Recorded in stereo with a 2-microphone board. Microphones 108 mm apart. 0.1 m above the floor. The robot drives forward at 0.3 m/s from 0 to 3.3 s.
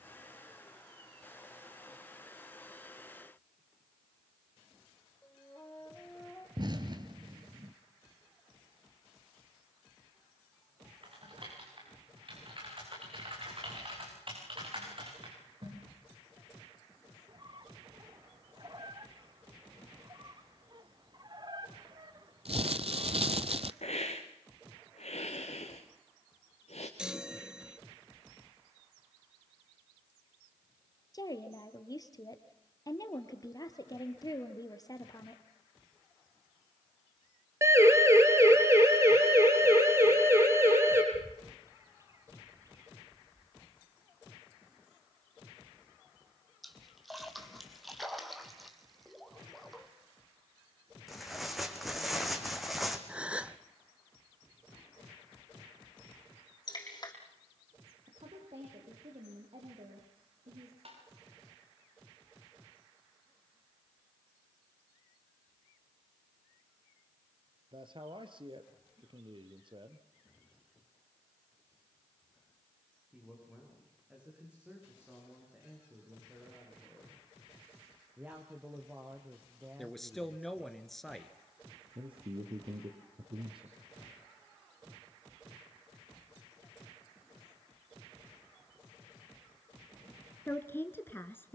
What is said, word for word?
Jerry and I were used to it, and no one could beat us at getting through when we were set upon it. A public banquet was given in Edinburgh. It was That's how I see it, the comedian said. He looked round, as if in search of someone to answer the interrogatory. The outer boulevard was dead. There was still no one in sight. Let's see if we can get a glimpse of it. So it came to pass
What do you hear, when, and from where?
5.2 s a flute: 10° left (ahead or behind), 3 m
6.6 s an explosion: 45° right (ahead or behind), 1.1 m
11.0 s typing on a keyboard: 50° right (ahead or behind), 7.5 m
17.3 s a squeak: 45° right (ahead or behind), 1.7 m
22.4 s crumpling: 65° right (ahead or behind), 0.6 m
23.8 s a hiss: 80° left, 2.5 m
27.0 s a chime: 10° right (ahead or behind), 1.0 m
31.1 s a woman speaking: 35° left (ahead or behind), 2.5 m
37.6 s a siren: 25° right (ahead or behind), 2.5 m
41.1 s a bird: 30° right (ahead or behind), 0.7 m
46.6 s a splash: centre (ahead or behind), 1.9 m
51.1 s tearing paper: centre (ahead or behind), 2.5 m
53.1 s a gasp: 10° right (ahead or behind), 0.7 m
56.7 s dripping: 40° left (ahead or behind), 5 m
58.1 s a woman speaking: 75° right (ahead or behind), 4.5 m
60.9 s tapping: 65° right (ahead or behind), 10 m
67.7 s a man speaking: 50° right (ahead or behind), 2.0 m
73.1 s a man speaking: 10° right (ahead or behind), 7 m
78.2 s a woman speaking: 15° right (ahead or behind), 2 m
79.8 s a man speaking: 5° left (ahead or behind), 1.4 m
82.0 s a man speaking: 55° right (ahead or behind), 2 m
90.5 s a woman speaking: 20° left (ahead or behind), 1.2 m